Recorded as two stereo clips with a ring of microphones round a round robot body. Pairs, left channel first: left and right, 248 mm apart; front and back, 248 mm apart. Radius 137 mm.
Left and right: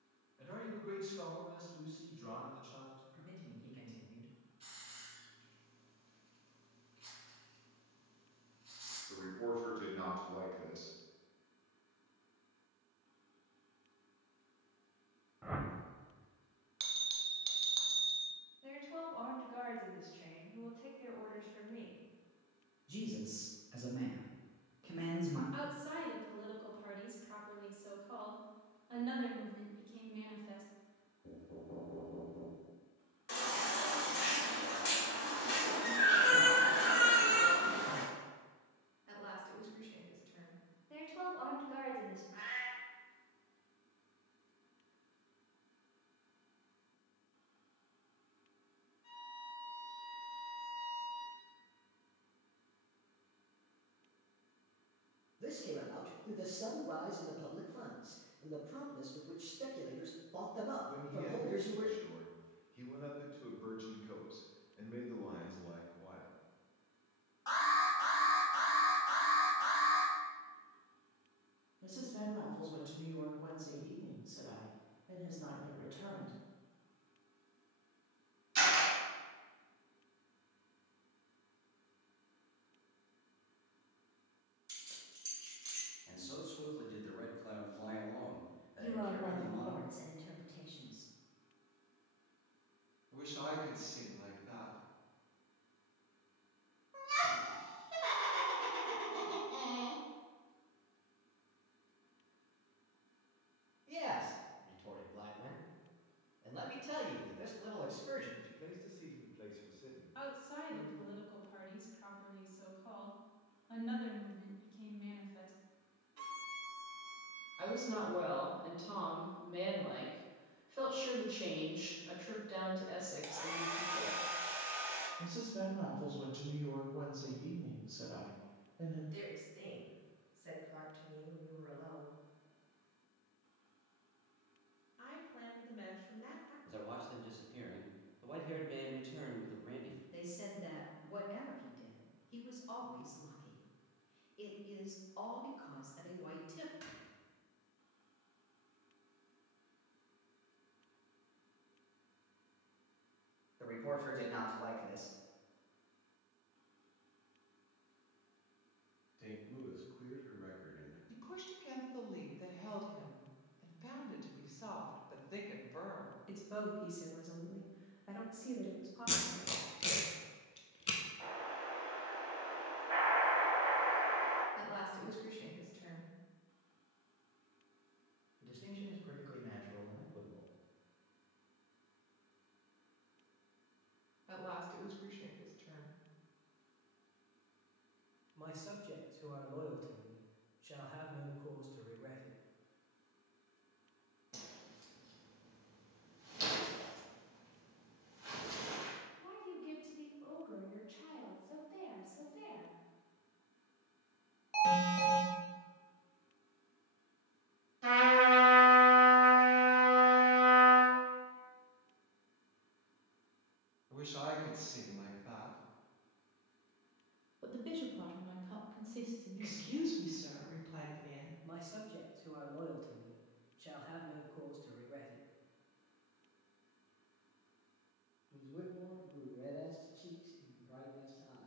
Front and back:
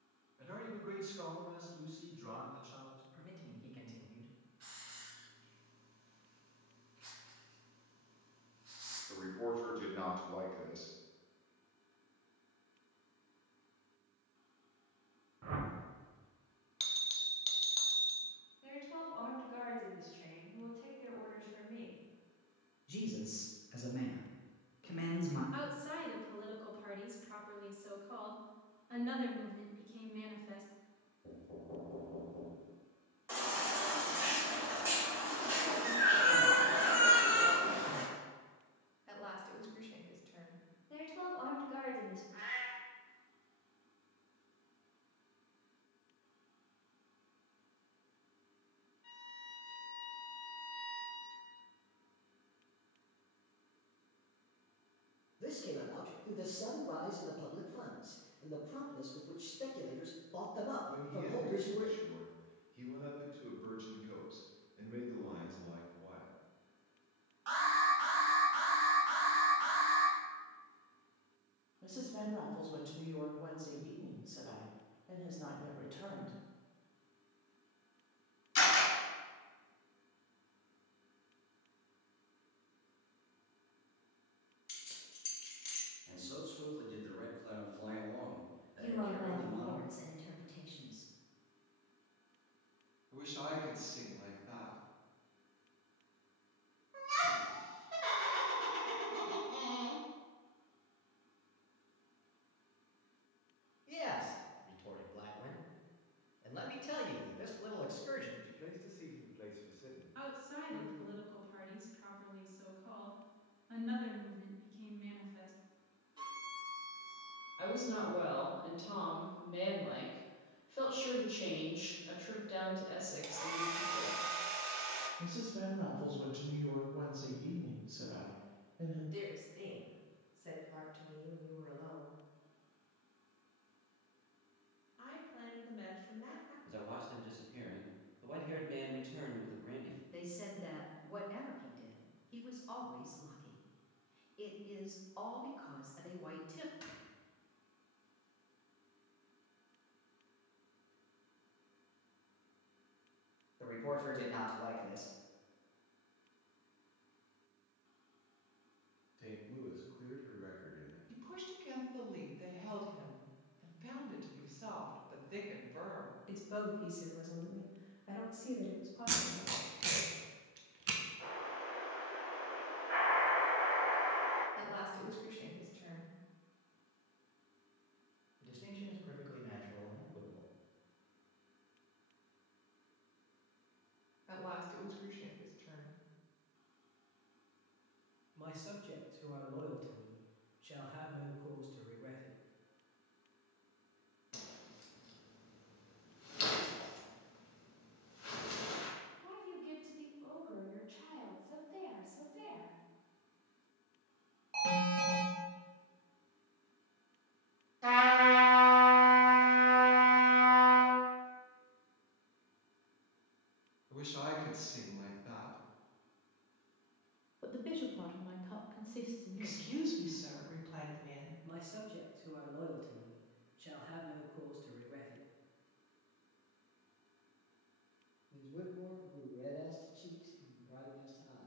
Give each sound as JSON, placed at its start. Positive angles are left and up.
{"t": 0.4, "sound": "a man speaking", "azimuth_deg": 175, "distance_m": 1.7}
{"t": 3.1, "sound": "a man speaking", "azimuth_deg": -90, "distance_m": 1.7}
{"t": 4.6, "sound": "a hiss", "azimuth_deg": -155, "distance_m": 1.9}
{"t": 9.1, "sound": "a man speaking", "azimuth_deg": -85, "distance_m": 1.5}
{"t": 15.4, "sound": "a whoosh", "azimuth_deg": -175, "distance_m": 0.6}
{"t": 16.8, "sound": "a bell", "azimuth_deg": -65, "distance_m": 0.6}
{"t": 18.6, "sound": "a woman speaking", "azimuth_deg": -30, "distance_m": 1.7}
{"t": 22.9, "sound": "a man speaking", "azimuth_deg": -20, "distance_m": 1.1}
{"t": 25.5, "sound": "a woman speaking", "azimuth_deg": -150, "distance_m": 1.6}
{"t": 31.2, "sound": "knocking", "azimuth_deg": 65, "distance_m": 1.5}
{"t": 33.3, "sound": "a baby crying", "azimuth_deg": 105, "distance_m": 1.2}
{"t": 39.1, "sound": "a woman speaking", "azimuth_deg": -90, "distance_m": 1.5}
{"t": 40.9, "sound": "a woman speaking", "azimuth_deg": -10, "distance_m": 1.1}
{"t": 42.3, "sound": "a cat meowing", "azimuth_deg": -140, "distance_m": 0.8}
{"t": 49.0, "sound": "a violin", "azimuth_deg": 25, "distance_m": 1.1}
{"t": 55.4, "sound": "a man speaking", "azimuth_deg": -45, "distance_m": 1.1}
{"t": 60.9, "sound": "a man speaking", "azimuth_deg": 170, "distance_m": 1.2}
{"t": 67.5, "sound": "an alarm", "azimuth_deg": 165, "distance_m": 1.4}
{"t": 71.8, "sound": "a woman speaking", "azimuth_deg": -95, "distance_m": 1.4}
{"t": 78.5, "sound": "a camera shutter", "azimuth_deg": -35, "distance_m": 1.6}
{"t": 84.7, "sound": "keys jangling", "azimuth_deg": -20, "distance_m": 1.0}
{"t": 86.1, "sound": "a man speaking", "azimuth_deg": 165, "distance_m": 1.9}
{"t": 88.8, "sound": "a woman speaking", "azimuth_deg": 15, "distance_m": 1.3}
{"t": 93.1, "sound": "a woman speaking", "azimuth_deg": -130, "distance_m": 1.6}
{"t": 96.9, "sound": "laughter", "azimuth_deg": -145, "distance_m": 1.1}
{"t": 103.9, "sound": "a man speaking", "azimuth_deg": -40, "distance_m": 1.1}
{"t": 108.4, "sound": "a man speaking", "azimuth_deg": 60, "distance_m": 0.8}
{"t": 110.2, "sound": "a woman speaking", "azimuth_deg": 160, "distance_m": 1.5}
{"t": 116.2, "sound": "a violin", "azimuth_deg": -105, "distance_m": 0.8}
{"t": 117.6, "sound": "a woman speaking", "azimuth_deg": -35, "distance_m": 1.5}
{"t": 123.2, "sound": "a hair dryer", "azimuth_deg": -170, "distance_m": 0.6}
{"t": 125.2, "sound": "a woman speaking", "azimuth_deg": -150, "distance_m": 1.0}
{"t": 129.1, "sound": "a woman speaking", "azimuth_deg": -120, "distance_m": 2.0}
{"t": 135.0, "sound": "a woman speaking", "azimuth_deg": 55, "distance_m": 1.1}
{"t": 136.7, "sound": "a man speaking", "azimuth_deg": -145, "distance_m": 1.2}
{"t": 140.1, "sound": "a woman speaking", "azimuth_deg": 80, "distance_m": 1.1}
{"t": 146.8, "sound": "snoring", "azimuth_deg": -70, "distance_m": 1.1}
{"t": 153.6, "sound": "a man speaking", "azimuth_deg": -20, "distance_m": 1.2}
{"t": 159.2, "sound": "a man speaking", "azimuth_deg": 10, "distance_m": 1.4}
{"t": 161.1, "sound": "a woman speaking", "azimuth_deg": 155, "distance_m": 1.0}
{"t": 166.3, "sound": "a woman speaking", "azimuth_deg": 0, "distance_m": 1.1}
{"t": 169.1, "sound": "tape being pulled", "azimuth_deg": 160, "distance_m": 0.6}
{"t": 171.2, "sound": "an explosion", "azimuth_deg": -155, "distance_m": 1.7}
{"t": 174.5, "sound": "a woman speaking", "azimuth_deg": 50, "distance_m": 1.8}
{"t": 178.4, "sound": "a man speaking", "azimuth_deg": -50, "distance_m": 1.6}
{"t": 184.3, "sound": "a woman speaking", "azimuth_deg": -65, "distance_m": 1.2}
{"t": 188.3, "sound": "a man speaking", "azimuth_deg": -155, "distance_m": 1.0}
{"t": 194.3, "sound": "a whoosh", "azimuth_deg": -15, "distance_m": 1.1}
{"t": 199.2, "sound": "a woman speaking", "azimuth_deg": 160, "distance_m": 2.0}
{"t": 204.5, "sound": "an alarm", "azimuth_deg": 140, "distance_m": 1.2}
{"t": 207.8, "sound": "a trumpet", "azimuth_deg": -105, "distance_m": 1.9}
{"t": 213.9, "sound": "a woman speaking", "azimuth_deg": -10, "distance_m": 1.1}
{"t": 217.4, "sound": "a woman speaking", "azimuth_deg": -75, "distance_m": 0.9}
{"t": 219.3, "sound": "a woman speaking", "azimuth_deg": -95, "distance_m": 1.6}
{"t": 221.4, "sound": "a man speaking", "azimuth_deg": -160, "distance_m": 1.3}
{"t": 228.3, "sound": "a man speaking", "azimuth_deg": 20, "distance_m": 1.1}